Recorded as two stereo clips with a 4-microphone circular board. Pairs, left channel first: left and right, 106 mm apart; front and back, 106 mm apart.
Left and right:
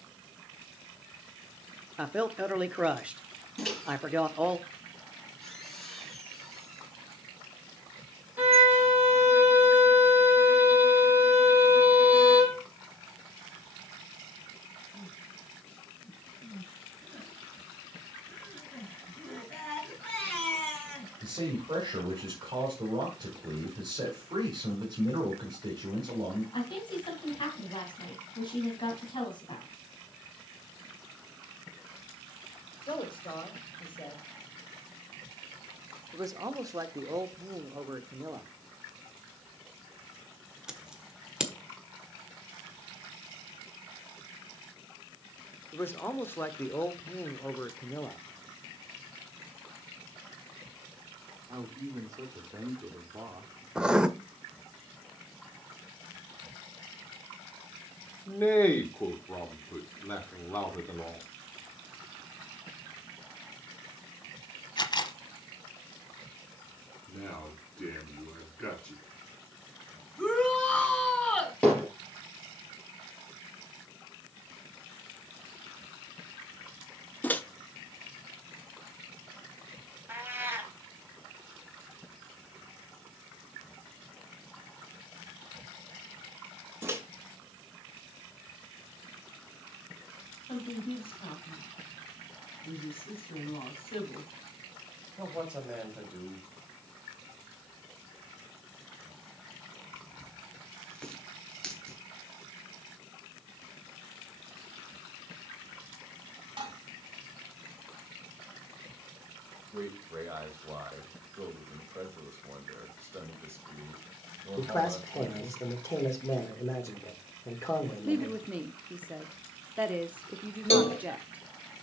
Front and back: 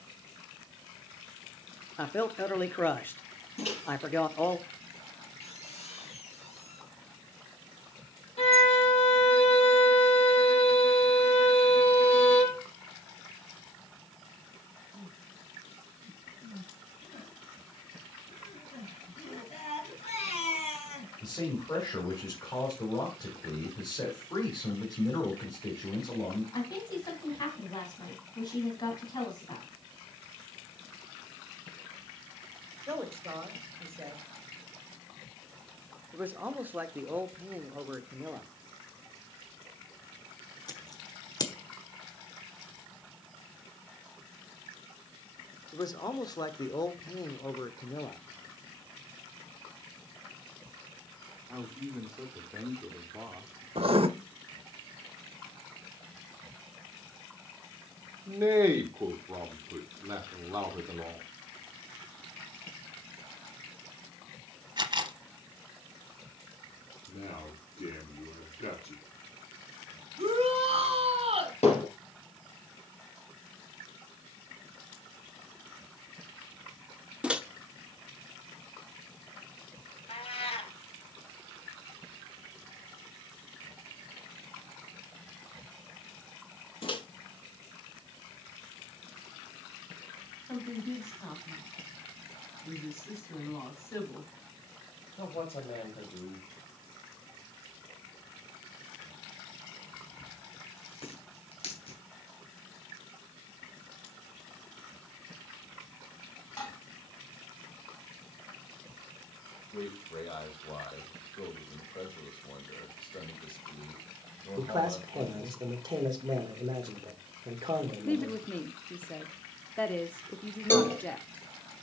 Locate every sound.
2.0 s a man speaking: 35° right, 0.7 m
3.6 s a microwave: 5° left, 5.5 m
8.4 s a violin: 15° right, 4 m
14.9 s crying: 15° left, 5.5 m
21.2 s a man speaking: 45° right, 3 m
26.5 s a woman speaking: 50° left, 3 m
32.9 s a man speaking: 115° left, 2.5 m
36.1 s a man speaking: 115° right, 0.9 m
40.7 s scissors: 10° right, 1.2 m
45.7 s a man speaking: 30° left, 0.9 m
51.5 s a man speaking: 100° right, 1.4 m
53.8 s writing: 170° right, 0.6 m
58.3 s a man speaking: 140° left, 1.3 m
64.8 s a camera shutter: 135° left, 0.9 m
67.1 s a man speaking: 5° left, 5.5 m
70.2 s a shout: 170° left, 2.5 m
71.6 s hammering: 10° left, 4 m
77.2 s a microwave: 125° left, 0.7 m
80.1 s a cat meowing: 20° right, 1.4 m
86.8 s a microwave: 30° right, 1.3 m
90.5 s a woman speaking: 65° left, 3 m
95.2 s a man speaking: 10° right, 2.5 m
99.9 s tearing paper: 10° left, 2.5 m
106.6 s dishes clattering: 50° right, 3 m
109.7 s a man speaking: 30° right, 2.5 m
114.6 s a man speaking: 145° left, 1.5 m
118.0 s a woman speaking: 45° right, 0.7 m
120.7 s a cowbell: 70° left, 1.7 m